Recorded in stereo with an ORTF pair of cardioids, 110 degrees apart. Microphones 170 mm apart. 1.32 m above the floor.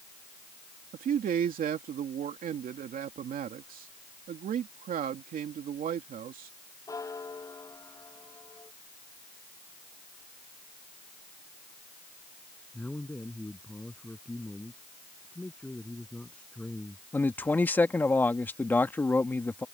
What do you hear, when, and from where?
0.9 s a man speaking: 55° right
6.9 s a bell: 20° left
12.7 s a man speaking: 5° left
17.1 s a man speaking: 10° left